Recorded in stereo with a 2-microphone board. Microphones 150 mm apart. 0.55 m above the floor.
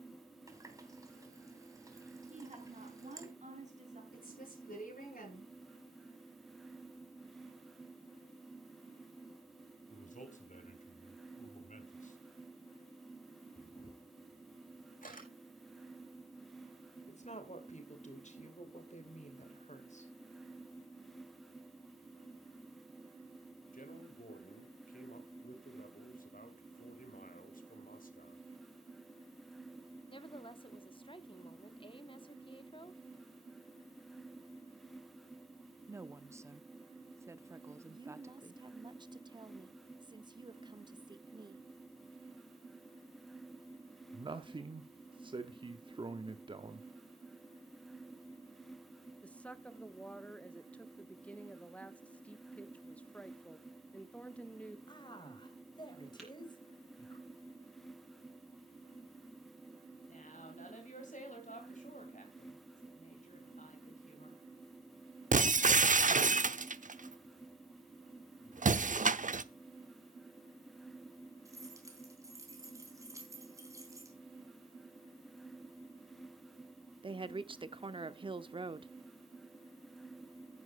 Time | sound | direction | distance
0.5 | a running tap | 20° right (ahead or behind) | 3 m
2.3 | a woman speaking | 50° right (ahead or behind) | 3.5 m
4.1 | a woman speaking | 75° left (ahead or behind) | 6.5 m
9.9 | a man speaking | 55° left (ahead or behind) | 3 m
13.6 | a camera shutter | 65° left (ahead or behind) | 7.5 m
17.1 | a woman speaking | 50° left (ahead or behind) | 2.5 m
23.7 | a man speaking | 65° left (ahead or behind) | 2.5 m
30.1 | a woman speaking | 35° left (ahead or behind) | 0.9 m
35.9 | a woman speaking | 20° right (ahead or behind) | 0.6 m
37.9 | a woman speaking | 30° right (ahead or behind) | 0.8 m
44.1 | a man speaking | 35° right (ahead or behind) | 0.8 m
49.2 | a woman speaking | 10° left (ahead or behind) | 0.7 m
54.9 | a man speaking | 30° left (ahead or behind) | 3 m
56.2 | tapping | centre (ahead or behind) | 6.5 m
60.1 | a woman speaking | 55° left (ahead or behind) | 2.5 m
65.3 | breaking glass | 60° right (ahead or behind) | 0.8 m
71.5 | keys jangling | 20° right (ahead or behind) | 3 m
77.0 | a woman speaking | 35° right (ahead or behind) | 0.8 m